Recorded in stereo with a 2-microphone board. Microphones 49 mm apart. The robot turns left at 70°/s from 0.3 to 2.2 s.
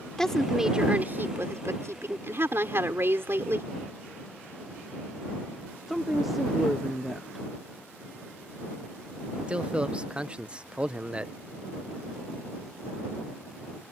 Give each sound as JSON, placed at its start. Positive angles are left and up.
{"t": 0.2, "sound": "a woman speaking", "azimuth_deg": 10}
{"t": 5.9, "sound": "a woman speaking", "side_deg": -5}
{"t": 9.5, "sound": "a man speaking", "side_deg": -25}